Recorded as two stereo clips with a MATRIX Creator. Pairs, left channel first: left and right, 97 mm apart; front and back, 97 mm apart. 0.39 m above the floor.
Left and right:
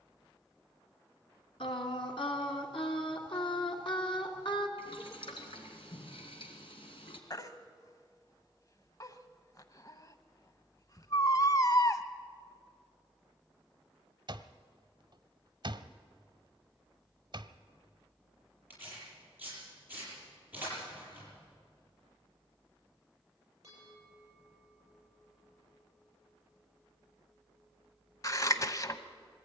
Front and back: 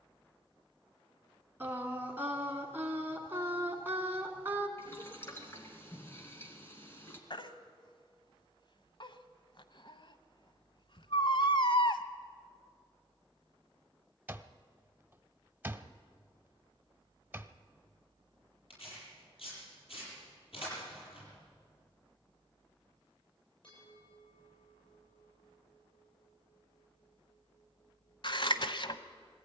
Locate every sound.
1.6 s singing: 110° left, 2 m
4.8 s boiling: 65° left, 2.5 m
7.3 s a baby crying: 35° left, 0.9 m
14.3 s an alarm clock: 110° right, 0.7 m
18.7 s tearing paper: 20° right, 7.5 m
23.6 s a bell: 35° right, 8.5 m
28.2 s scissors: 35° left, 0.9 m